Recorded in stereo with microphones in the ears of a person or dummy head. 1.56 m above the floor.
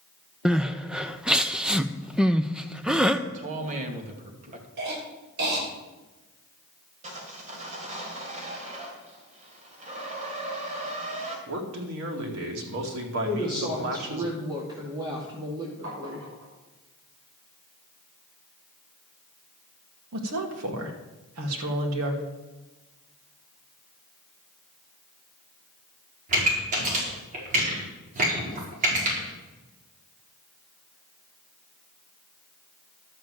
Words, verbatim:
Tall man with a perplexity. Worked in the early days mostly by me slashes. Otis saw his look and laughed malignantly. What's that for? Asked Roland Yard.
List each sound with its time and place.
0.5 s crying: centre (ahead or behind), 0.6 m
3.2 s a man speaking: 40° right (ahead or behind), 2.5 m
4.8 s a cough: 65° right (ahead or behind), 6 m
7.0 s sawing: 40° right (ahead or behind), 3 m
11.5 s a man speaking: 70° right (ahead or behind), 2 m
13.2 s a woman speaking: 20° right (ahead or behind), 2 m
15.8 s tapping: 75° right (ahead or behind), 5.5 m
20.1 s a woman speaking: 85° right, 2.5 m
26.3 s a pop: 45° right (ahead or behind), 5 m